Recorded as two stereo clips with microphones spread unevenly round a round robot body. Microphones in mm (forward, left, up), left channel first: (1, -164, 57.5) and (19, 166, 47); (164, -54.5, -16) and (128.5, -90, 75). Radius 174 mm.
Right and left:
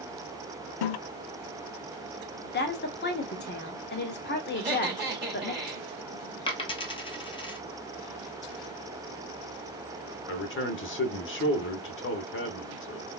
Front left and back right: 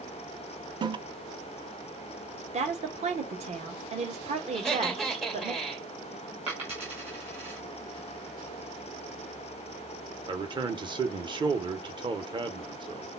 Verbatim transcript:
That is the point of the tale, and it is partly a jest, but I returned to Sydney's shoulder to tell the cabman so.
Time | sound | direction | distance
0.8 | a toilet flushing | 80° right | 0.5 m
2.5 | a woman speaking | 105° right | 1.2 m
4.5 | laughter | 5° left | 2 m
6.5 | a dropped coin | 170° right | 1.1 m
10.3 | a man speaking | 50° right | 1.1 m